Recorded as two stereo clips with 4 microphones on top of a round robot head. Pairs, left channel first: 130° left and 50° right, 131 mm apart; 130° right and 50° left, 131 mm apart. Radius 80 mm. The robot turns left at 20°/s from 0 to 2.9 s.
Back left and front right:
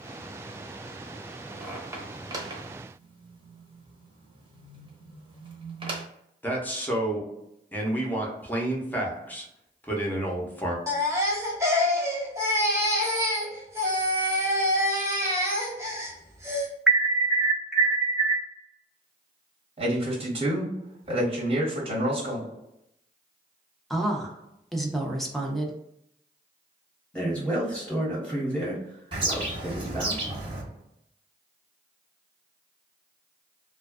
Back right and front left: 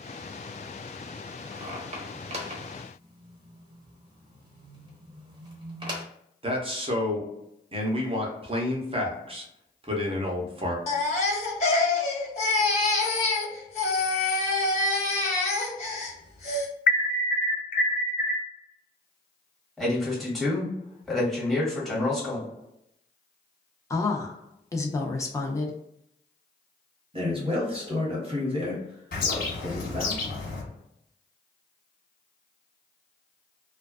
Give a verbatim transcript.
That's so, and we want plain facts put in an old farm. eighteen fifty-two, electioneered for General Scott. Ah, Isabel responded. There is wealth stored up for you there. What is that?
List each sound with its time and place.
1.5 s a squeak: 25° left, 0.9 m; by 6.0 s straight ahead, 0.9 m
6.4 s a man speaking: 55° left, 0.8 m
10.9 s a baby crying: 115° right, 1.3 m
16.9 s an alarm: 140° right, 0.8 m
19.8 s a man speaking: 40° right, 1.7 m
23.9 s a woman speaking: 145° right, 0.7 m
27.1 s a man speaking: 50° left, 1.5 m
29.1 s a bird: 105° right, 1.1 m